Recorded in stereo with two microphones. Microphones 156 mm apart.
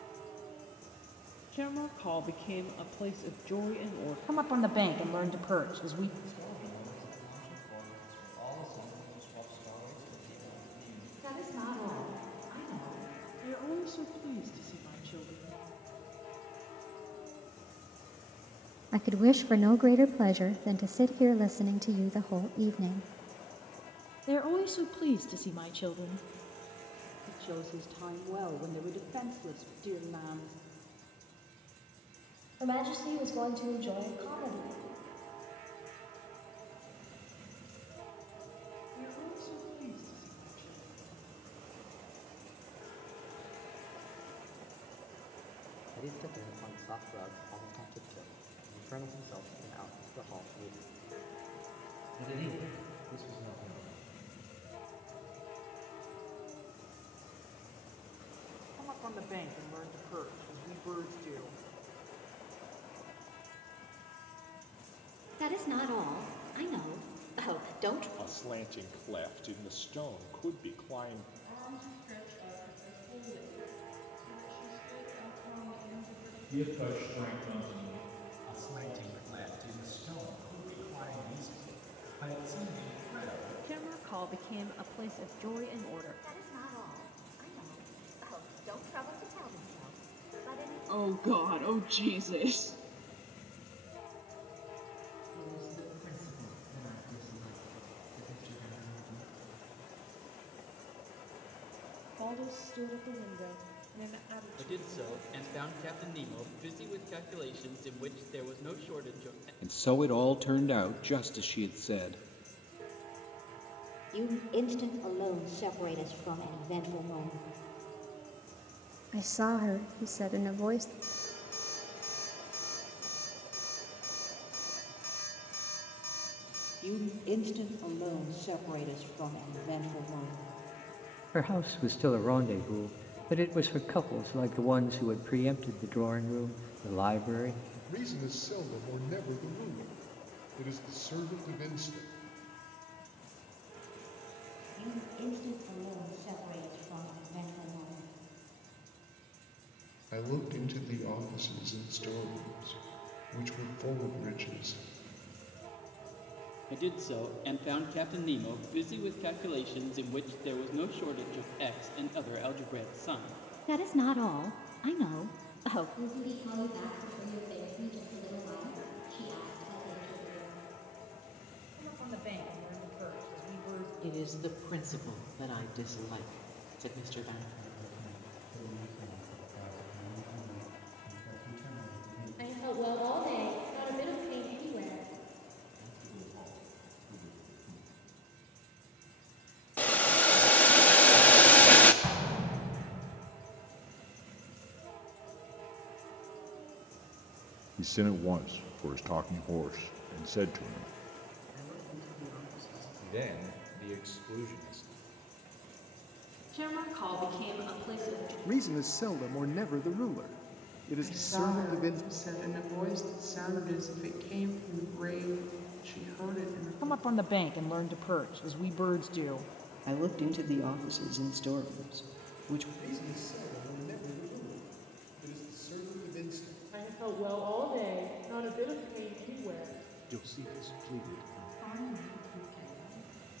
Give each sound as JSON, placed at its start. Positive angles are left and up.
{"t": 1.5, "sound": "a woman speaking", "side_deg": 55, "distance_m": 0.8}
{"t": 4.3, "sound": "a woman speaking", "side_deg": -30, "distance_m": 1.2}
{"t": 6.2, "sound": "a man speaking", "side_deg": 55, "distance_m": 4.0}
{"t": 11.2, "sound": "a woman speaking", "side_deg": -25, "distance_m": 3.0}
{"t": 13.4, "sound": "a woman speaking", "side_deg": 30, "distance_m": 1.5}
{"t": 18.9, "sound": "a woman speaking", "side_deg": -20, "distance_m": 0.5}
{"t": 24.3, "sound": "a woman speaking", "side_deg": 35, "distance_m": 0.7}
{"t": 27.3, "sound": "a woman speaking", "side_deg": -35, "distance_m": 1.3}
{"t": 32.6, "sound": "a woman speaking", "side_deg": -35, "distance_m": 3.5}
{"t": 39.0, "sound": "a woman speaking", "side_deg": 75, "distance_m": 3.5}
{"t": 45.9, "sound": "a man speaking", "side_deg": 10, "distance_m": 2.5}
{"t": 52.2, "sound": "a man speaking", "side_deg": -70, "distance_m": 7.5}
{"t": 58.8, "sound": "a woman speaking", "side_deg": -15, "distance_m": 1.5}
{"t": 65.4, "sound": "a woman speaking", "side_deg": -60, "distance_m": 1.6}
{"t": 68.2, "sound": "a man speaking", "side_deg": 40, "distance_m": 1.0}
{"t": 71.3, "sound": "a woman speaking", "side_deg": -80, "distance_m": 5.0}
{"t": 76.5, "sound": "a man speaking", "side_deg": -75, "distance_m": 4.5}
{"t": 78.5, "sound": "a man speaking", "side_deg": -25, "distance_m": 8.0}
{"t": 83.6, "sound": "a woman speaking", "side_deg": -15, "distance_m": 0.8}
{"t": 86.2, "sound": "a woman speaking", "side_deg": -15, "distance_m": 3.0}
{"t": 90.9, "sound": "a woman speaking", "side_deg": -45, "distance_m": 0.6}
{"t": 95.3, "sound": "a woman speaking", "side_deg": 30, "distance_m": 5.0}
{"t": 102.2, "sound": "a woman speaking", "side_deg": -50, "distance_m": 1.2}
{"t": 104.6, "sound": "a man speaking", "side_deg": 5, "distance_m": 2.5}
{"t": 109.6, "sound": "a man speaking", "side_deg": 40, "distance_m": 0.7}
{"t": 114.1, "sound": "a woman speaking", "side_deg": 45, "distance_m": 1.6}
{"t": 119.1, "sound": "a woman speaking", "side_deg": -20, "distance_m": 0.6}
{"t": 121.0, "sound": "an alarm clock", "side_deg": 15, "distance_m": 4.0}
{"t": 126.8, "sound": "a woman speaking", "side_deg": 45, "distance_m": 1.7}
{"t": 131.3, "sound": "a man speaking", "side_deg": 15, "distance_m": 0.8}
{"t": 137.9, "sound": "a man speaking", "side_deg": 75, "distance_m": 2.0}
{"t": 144.8, "sound": "a woman speaking", "side_deg": -45, "distance_m": 4.5}
{"t": 150.1, "sound": "a man speaking", "side_deg": 75, "distance_m": 2.5}
{"t": 156.7, "sound": "a man speaking", "side_deg": 45, "distance_m": 1.5}
{"t": 163.7, "sound": "a woman speaking", "side_deg": 40, "distance_m": 0.7}
{"t": 166.0, "sound": "a woman speaking", "side_deg": 30, "distance_m": 7.0}
{"t": 171.8, "sound": "a woman speaking", "side_deg": -75, "distance_m": 3.0}
{"t": 174.0, "sound": "a woman speaking", "side_deg": 40, "distance_m": 2.0}
{"t": 177.6, "sound": "a man speaking", "side_deg": 75, "distance_m": 3.5}
{"t": 182.4, "sound": "a woman speaking", "side_deg": 70, "distance_m": 3.0}
{"t": 185.8, "sound": "a man speaking", "side_deg": -40, "distance_m": 4.5}
{"t": 189.8, "sound": "boiling", "side_deg": 10, "distance_m": 0.9}
{"t": 192.0, "sound": "an explosion", "side_deg": -25, "distance_m": 4.5}
{"t": 197.8, "sound": "a man speaking", "side_deg": -20, "distance_m": 0.5}
{"t": 201.5, "sound": "a man speaking", "side_deg": -20, "distance_m": 6.5}
{"t": 203.0, "sound": "a man speaking", "side_deg": -70, "distance_m": 1.7}
{"t": 206.5, "sound": "a woman speaking", "side_deg": -25, "distance_m": 6.0}
{"t": 208.4, "sound": "a man speaking", "side_deg": 20, "distance_m": 0.7}
{"t": 211.0, "sound": "a woman speaking", "side_deg": -5, "distance_m": 4.0}
{"t": 216.8, "sound": "a woman speaking", "side_deg": 35, "distance_m": 0.6}
{"t": 219.9, "sound": "a man speaking", "side_deg": -40, "distance_m": 1.3}
{"t": 222.8, "sound": "a man speaking", "side_deg": 70, "distance_m": 3.0}
{"t": 226.7, "sound": "a woman speaking", "side_deg": -20, "distance_m": 2.0}
{"t": 230.1, "sound": "a man speaking", "side_deg": -25, "distance_m": 1.5}
{"t": 231.6, "sound": "a woman speaking", "side_deg": 15, "distance_m": 5.5}